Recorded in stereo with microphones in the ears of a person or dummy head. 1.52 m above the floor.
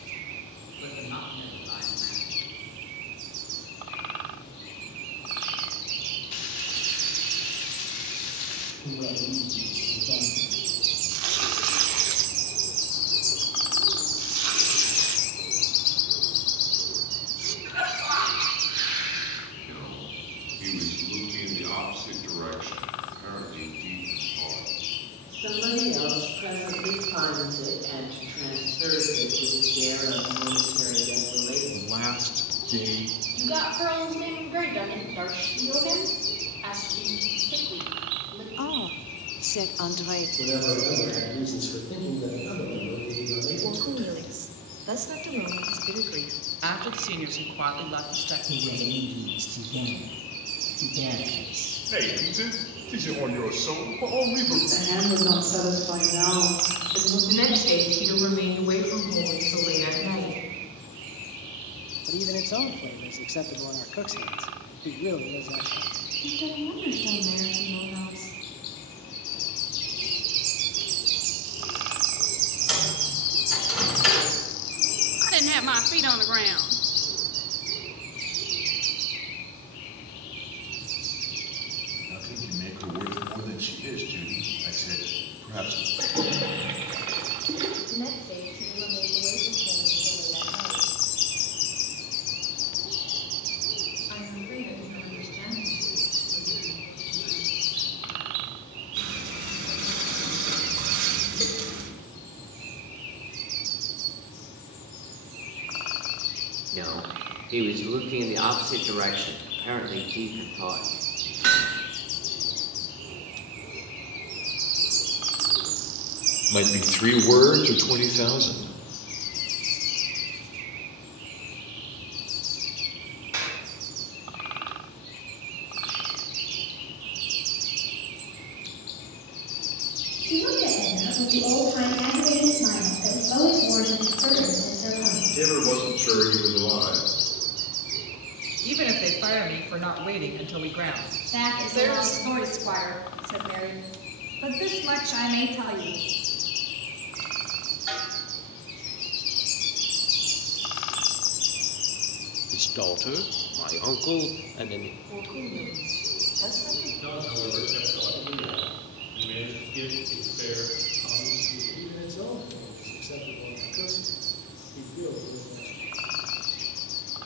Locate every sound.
0.8 s a man speaking: 75° left (ahead or behind), 6 m
6.3 s frying: 40° left (ahead or behind), 1.8 m
8.8 s a man speaking: 30° left (ahead or behind), 8 m
11.1 s tearing paper: 85° right, 0.7 m
17.6 s a cough: 25° right (ahead or behind), 5 m
19.6 s a man speaking: 60° right (ahead or behind), 3.5 m
25.4 s a woman speaking: 30° right (ahead or behind), 5.5 m
31.7 s a man speaking: 70° right (ahead or behind), 1.6 m
33.3 s a woman speaking: 15° right (ahead or behind), 7.5 m
38.6 s a woman speaking: 80° left, 0.6 m
40.4 s a man speaking: 30° left (ahead or behind), 5.5 m
43.6 s a woman speaking: 65° right (ahead or behind), 1.3 m
46.6 s a woman speaking: 75° right (ahead or behind), 1.4 m
48.5 s a man speaking: 55° right (ahead or behind), 1.6 m
51.9 s a man speaking: 15° right (ahead or behind), 1.9 m
54.7 s a woman speaking: 20° right (ahead or behind), 7 m
57.3 s a woman speaking: 75° left (ahead or behind), 5.5 m
62.1 s a man speaking: 65° left (ahead or behind), 0.8 m
66.2 s a woman speaking: 25° left (ahead or behind), 2.5 m
72.7 s a microwave: centre (ahead or behind), 5 m
75.2 s a woman speaking: 70° right (ahead or behind), 0.6 m
82.1 s a man speaking: 15° right (ahead or behind), 3.5 m
86.0 s a splash: 25° right (ahead or behind), 1.4 m
87.9 s a woman speaking: 20° left (ahead or behind), 2.0 m
94.1 s a woman speaking: 45° left (ahead or behind), 5.5 m
98.9 s breathing: 55° right (ahead or behind), 3 m
101.4 s a cowbell: 30° left (ahead or behind), 1.3 m
106.7 s a man speaking: 40° right (ahead or behind), 1.3 m
111.4 s hammering: 70° right (ahead or behind), 3 m
116.5 s a man speaking: 45° left (ahead or behind), 1.4 m
123.3 s a clap: 15° right (ahead or behind), 5 m
130.3 s a woman speaking: 50° left (ahead or behind), 4 m
135.3 s a man speaking: 25° left (ahead or behind), 5.5 m
138.6 s a woman speaking: 75° right (ahead or behind), 1.2 m
141.3 s a woman speaking: 85° right, 2 m
147.9 s a snare drum: centre (ahead or behind), 7.5 m
152.5 s a man speaking: 50° left (ahead or behind), 0.6 m
155.1 s a woman speaking: 15° right (ahead or behind), 4.5 m
157.0 s a man speaking: 45° right (ahead or behind), 4.5 m
161.7 s a man speaking: 75° left (ahead or behind), 5 m